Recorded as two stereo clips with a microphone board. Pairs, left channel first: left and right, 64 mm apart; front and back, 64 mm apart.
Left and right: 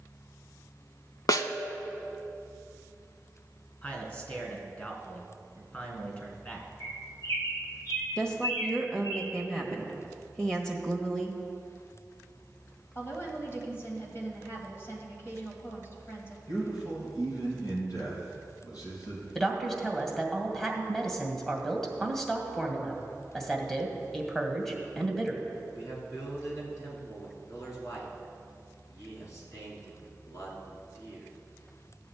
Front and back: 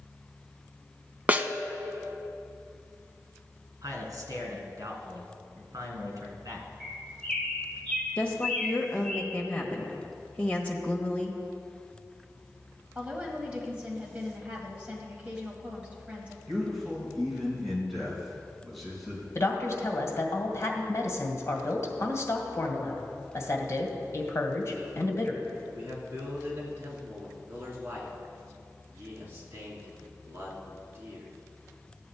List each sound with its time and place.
1.3 s a snare drum: 115° left, 0.5 m
3.8 s a man speaking: 155° left, 3 m
6.8 s a bird: 75° left, 3.5 m
8.2 s a woman speaking: 25° left, 1.0 m
12.9 s a woman speaking: 115° left, 1.8 m
16.5 s a man speaking: 90° left, 3.5 m
19.4 s a woman speaking: 10° left, 1.4 m
25.7 s a man speaking: 125° left, 3 m